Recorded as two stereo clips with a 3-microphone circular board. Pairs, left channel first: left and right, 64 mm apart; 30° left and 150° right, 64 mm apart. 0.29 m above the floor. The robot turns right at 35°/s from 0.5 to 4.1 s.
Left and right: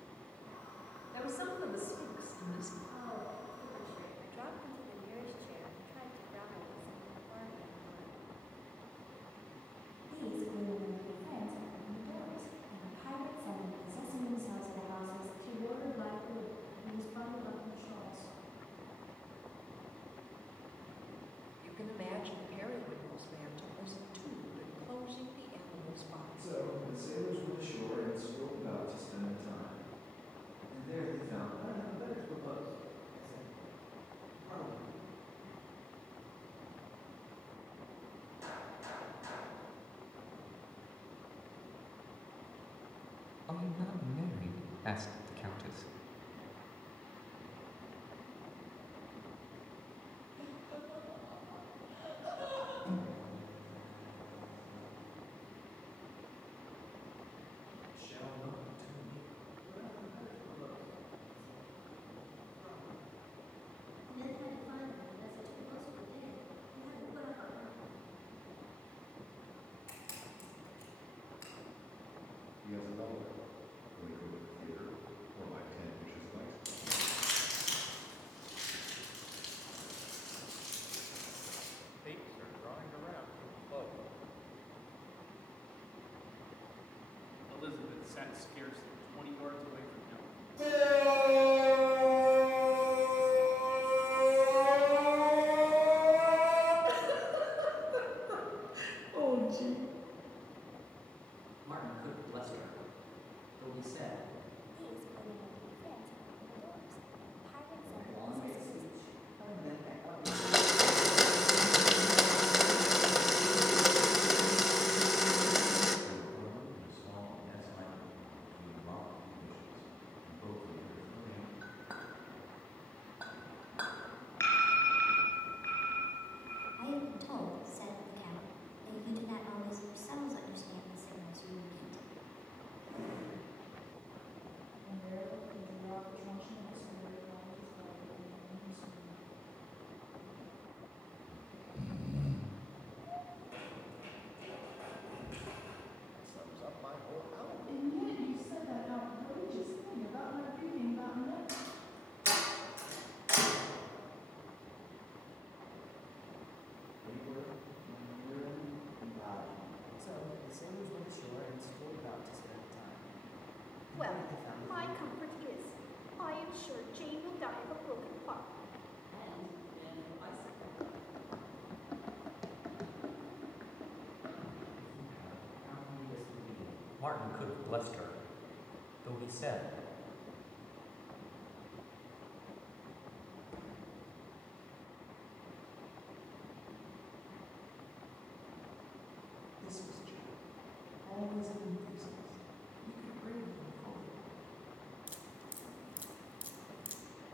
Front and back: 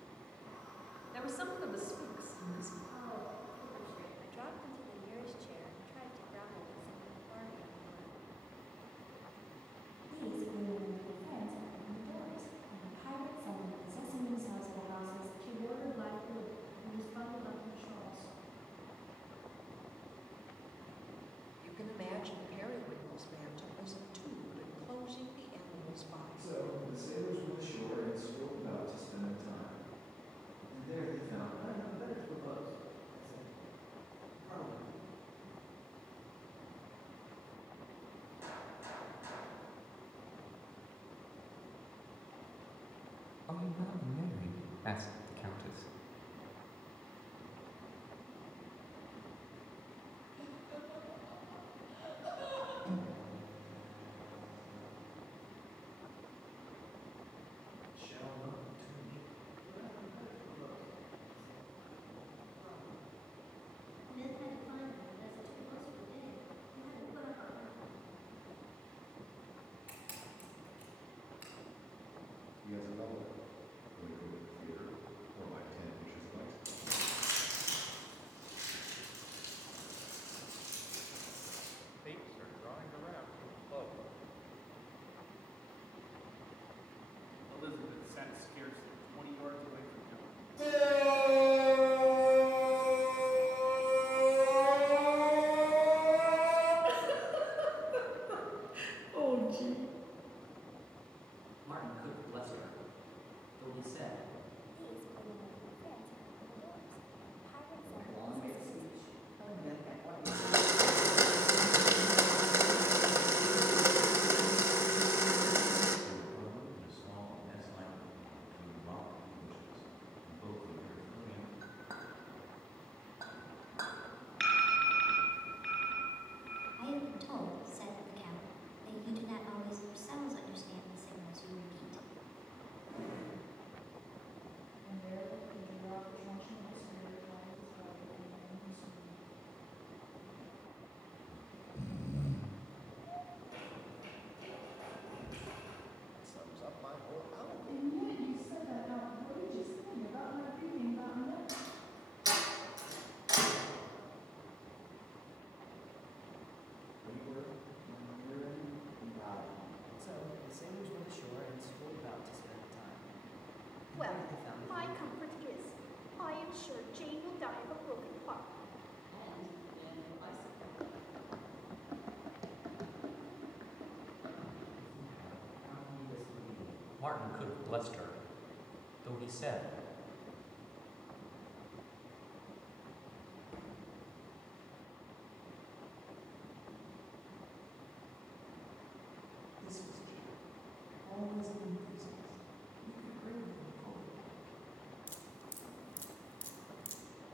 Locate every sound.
1.1 s a woman speaking: 115° left, 1.7 m; by 2.8 s 170° left, 1.7 m
2.9 s a woman speaking: 130° right, 2.5 m; by 4.1 s 85° right, 2.5 m
4.2 s a woman speaking: 75° right, 1.2 m
10.1 s a woman speaking: 125° right, 2 m
15.4 s a woman speaking: 135° left, 3 m
21.6 s a woman speaking: 100° right, 1.0 m
26.4 s a man speaking: 140° right, 3.5 m
31.5 s a man speaking: 85° right, 4 m
38.4 s a gunshot: 110° right, 2 m
43.5 s a man speaking: 5° left, 1.1 m
50.4 s laughter: 50° right, 4 m
52.9 s a microwave: 135° left, 1.1 m
57.9 s a man speaking: 140° left, 3 m
59.7 s a man speaking: 150° right, 4 m
64.1 s a woman speaking: 80° right, 3.5 m
69.9 s a camera shutter: 140° left, 2.5 m
72.6 s a man speaking: 130° right, 1.2 m
76.7 s crumpling: 175° left, 3 m
81.8 s a man speaking: 65° left, 0.9 m
87.5 s a man speaking: 170° left, 1.4 m
90.6 s a shout: 60° right, 4 m
96.8 s a giggle: 85° right, 1.5 m
101.7 s a man speaking: 95° right, 3 m
104.8 s a woman speaking: 5° right, 1.0 m
107.8 s a man speaking: 95° right, 1.4 m
110.2 s a blender: 175° right, 0.8 m
116.1 s a man speaking: 130° left, 1.8 m
121.6 s a clink: 150° right, 1.3 m
124.4 s an alarm: 120° left, 3.5 m
126.8 s a woman speaking: 135° left, 1.8 m
132.8 s a drawer: 80° right, 3 m
134.8 s a woman speaking: 35° right, 2.5 m
141.3 s snoring: 20° right, 0.8 m
143.3 s a squeak: 145° right, 4 m
146.2 s a man speaking: 85° right, 0.9 m
147.7 s a woman speaking: 160° right, 1.9 m
151.5 s a door slam: 140° right, 3 m
157.0 s a man speaking: 125° right, 3.5 m
160.0 s a man speaking: 110° left, 1.4 m
163.9 s a woman speaking: 75° left, 0.9 m
169.1 s a woman speaking: 145° right, 2.5 m
170.6 s running footsteps: 110° left, 1.0 m; by 174.7 s 145° right, 2.0 m
174.8 s a man speaking: straight behind, 2.5 m
177.0 s a man speaking: 105° left, 1.4 m
183.5 s a thud: 145° left, 3 m
189.6 s a woman speaking: 170° right, 2.5 m
195.1 s dripping: 30° right, 0.8 m